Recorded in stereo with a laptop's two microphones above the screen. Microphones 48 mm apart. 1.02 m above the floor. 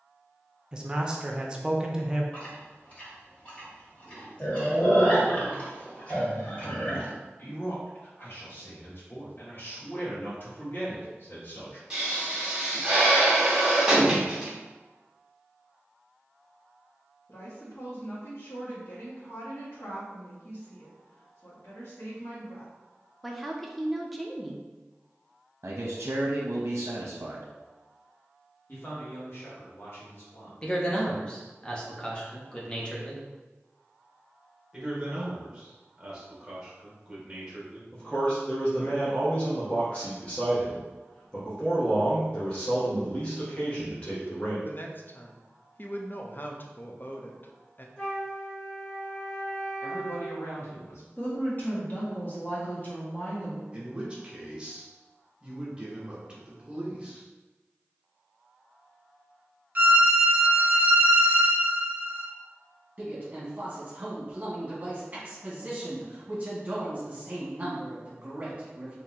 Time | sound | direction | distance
0.7 | a man speaking | 15° right (ahead or behind) | 0.7 m
2.3 | chewing | 30° left (ahead or behind) | 1.5 m
7.4 | a man speaking | 50° left (ahead or behind) | 1.5 m
11.9 | a pop | 15° right (ahead or behind) | 1.0 m
17.3 | a woman speaking | 80° left | 1.3 m
23.2 | a woman speaking | 5° left (ahead or behind) | 0.6 m
25.6 | a man speaking | 65° right (ahead or behind) | 0.6 m
28.7 | a man speaking | 50° left (ahead or behind) | 1.4 m
30.6 | a man speaking | 20° left (ahead or behind) | 0.7 m
34.7 | a man speaking | 20° right (ahead or behind) | 1.1 m
37.9 | a man speaking | 25° left (ahead or behind) | 0.9 m
44.6 | a woman speaking | 45° left (ahead or behind) | 0.5 m
48.0 | a flute | 25° left (ahead or behind) | 1.1 m
49.8 | a man speaking | 80° left | 1.3 m
51.2 | a woman speaking | 40° left (ahead or behind) | 1.3 m
53.7 | a man speaking | 25° right (ahead or behind) | 0.8 m
59.8 | a violin | 30° right (ahead or behind) | 0.8 m
63.0 | a man speaking | 35° right (ahead or behind) | 1.3 m